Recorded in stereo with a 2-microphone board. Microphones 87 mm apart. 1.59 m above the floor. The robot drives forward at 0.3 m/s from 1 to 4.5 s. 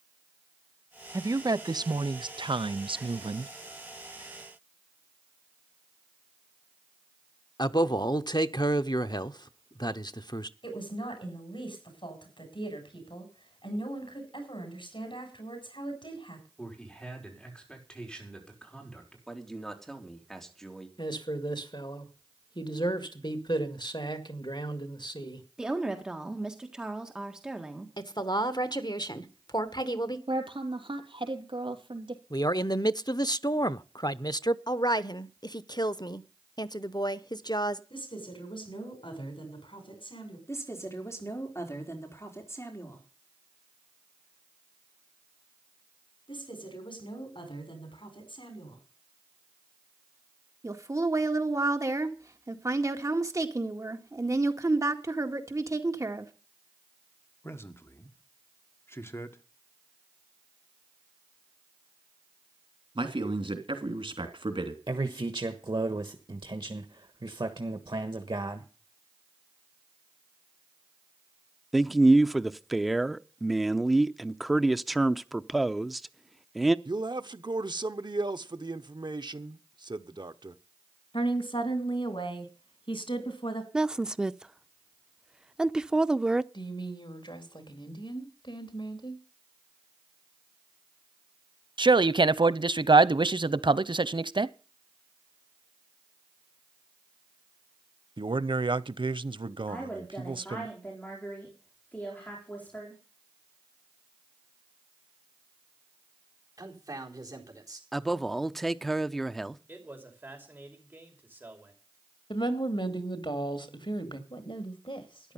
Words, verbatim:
Have you read this morning's Times, Milvan? Above all, take care of your health. That is the first... It was not in the least the fault of the theatre people, and no one could ever understand afterwards how it did happen. For he had an expectation that the conduct... Why did you not tell me? Asked Joy. As for this fellow, he deserves to be put in a sack and drowned in the sea. The owner of it all, Mister Charles R. Sterling. It's the law of retribution. Poor Peggy will be... Whereupon the hot-headed girl from Dick... We are in the midst of the storm, cried Mister I'll ride him, if he kills me, answered the boy, his jaws... This visitor was no other than the prophet Samuel. This visitor was no other than the prophet Samuel. This visitor was no other than the prophet Samuel. You'll fool away a little while there, and find out how mistaken you were, and then you'll come back to Herbert to be taken care of. Presently, she said. My feelings in every respect forbid it. Every feature glowed with intention, reflecting the plans of God. Thanking you for the fair, manly, and courteous terms proposed, and... You'll have to go to somebody else for the information, said the doctor. Turning suddenly away, he stood before the... Nelson Smith. And before the word... Do you mean you were dressed like an Indian? Dan demanded. Surely you can't afford to disregard the wishes of the public to such an extent? The ordinary occupations were gone. I would have done it if I had been Marguerite, Theo half-whispered. Confound his impudence. Above all, take care of your health. It was a fascinating game to Selwyn. The men were mending the dolls. A very big... What note is this?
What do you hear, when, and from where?
1.1 s a woman speaking: 45° right (ahead or behind), 0.8 m; by 3.5 s 75° right (ahead or behind), 0.6 m
7.6 s a man speaking: 55° left (ahead or behind), 0.8 m
10.6 s a woman speaking: 75° left (ahead or behind), 7 m
16.6 s a man speaking: 10° left (ahead or behind), 6 m
19.3 s a man speaking: 5° left (ahead or behind), 3 m
21.0 s a man speaking: 60° left (ahead or behind), 2.0 m
25.6 s a woman speaking: 10° right (ahead or behind), 1.8 m
28.0 s a woman speaking: 55° left (ahead or behind), 1.7 m
30.3 s a woman speaking: 85° right, 3 m
32.3 s a man speaking: 50° left (ahead or behind), 0.6 m
34.7 s a woman speaking: 55° left (ahead or behind), 0.6 m
37.9 s a woman speaking: 75° left (ahead or behind), 7.5 m
40.5 s a woman speaking: 35° left (ahead or behind), 4.5 m
46.3 s a woman speaking: 75° left (ahead or behind), 6.5 m
50.6 s a woman speaking: 40° right (ahead or behind), 2.0 m
57.4 s a man speaking: 30° left (ahead or behind), 1.5 m
63.0 s a man speaking: 90° right, 3 m
64.9 s a man speaking: 65° right (ahead or behind), 1.3 m
71.7 s a man speaking: centre (ahead or behind), 0.7 m
76.8 s a man speaking: 55° right (ahead or behind), 1.0 m
81.1 s a woman speaking: 85° left, 2.5 m
83.7 s a woman speaking: 10° right (ahead or behind), 0.6 m
86.5 s a woman speaking: 65° left (ahead or behind), 3.5 m
91.8 s a man speaking: 65° right (ahead or behind), 0.7 m
98.2 s a man speaking: 75° right (ahead or behind), 0.7 m
99.7 s a woman speaking: 20° left (ahead or behind), 4.5 m
106.6 s a man speaking: 45° right (ahead or behind), 4 m
107.9 s a man speaking: 5° left (ahead or behind), 0.8 m
109.7 s a man speaking: 25° right (ahead or behind), 5 m
112.3 s a woman speaking: 70° left (ahead or behind), 2.5 m
114.3 s a woman speaking: 75° left (ahead or behind), 1.5 m